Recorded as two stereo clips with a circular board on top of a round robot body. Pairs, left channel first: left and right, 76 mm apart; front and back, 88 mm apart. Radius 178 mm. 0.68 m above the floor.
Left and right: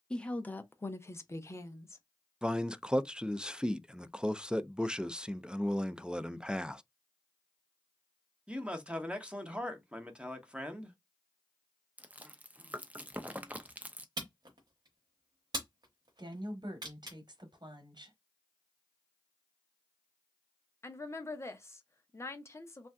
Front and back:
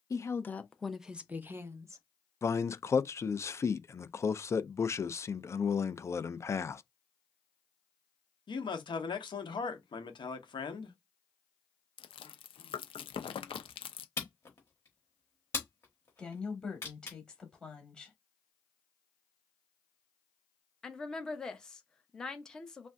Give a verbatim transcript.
He held up one of his big hands. Vines clutched at his feet, and the close-set bushes seemed unwilling to let him pass. You must have an excellent heart, my metallic friend. Daniel Burton takes the plunge. And remember this, nine-tenths of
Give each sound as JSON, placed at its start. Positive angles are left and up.
{"t": 0.1, "sound": "a woman speaking", "azimuth_deg": 15, "distance_m": 0.8}
{"t": 2.4, "sound": "a man speaking", "azimuth_deg": -20, "distance_m": 0.5}
{"t": 8.5, "sound": "a man speaking", "azimuth_deg": -15, "distance_m": 1.2}
{"t": 12.0, "sound": "chewing", "azimuth_deg": -20, "distance_m": 0.5}
{"t": 14.2, "sound": "a camera shutter", "azimuth_deg": -60, "distance_m": 0.7}
{"t": 16.2, "sound": "a woman speaking", "azimuth_deg": -80, "distance_m": 1.1}
{"t": 20.8, "sound": "a woman speaking", "azimuth_deg": 80, "distance_m": 1.0}